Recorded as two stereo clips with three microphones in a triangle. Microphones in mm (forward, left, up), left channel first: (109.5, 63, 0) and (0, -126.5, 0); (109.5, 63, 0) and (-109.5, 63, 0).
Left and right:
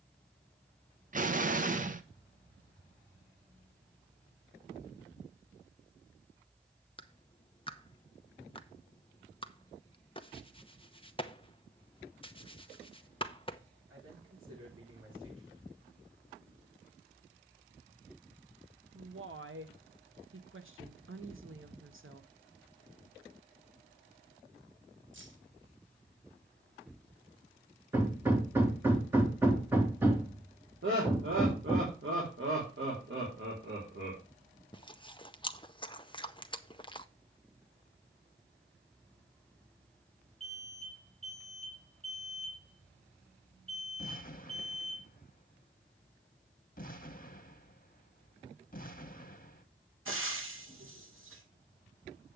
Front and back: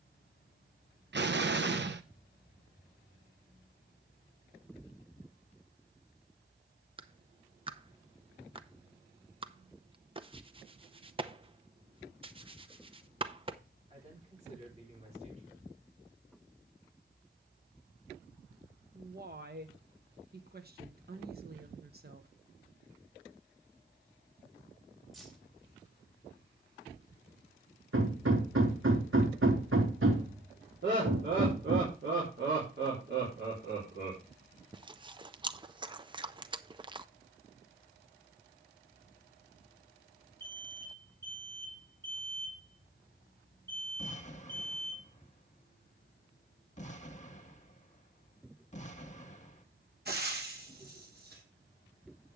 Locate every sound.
1.1 s an explosion: 165° right, 0.8 m
7.0 s a clap: 120° left, 0.8 m
13.9 s a man speaking: 120° right, 7 m
18.9 s a woman speaking: 140° right, 1.4 m
25.1 s keys jangling: 90° right, 2.5 m
27.9 s hammering: 160° left, 2.5 m
30.8 s laughter: 145° right, 3.5 m
34.7 s chewing: 115° left, 0.6 m
40.4 s an alarm: 105° right, 5.5 m
44.0 s an explosion: 35° left, 1.2 m
50.0 s frying: 140° right, 2.5 m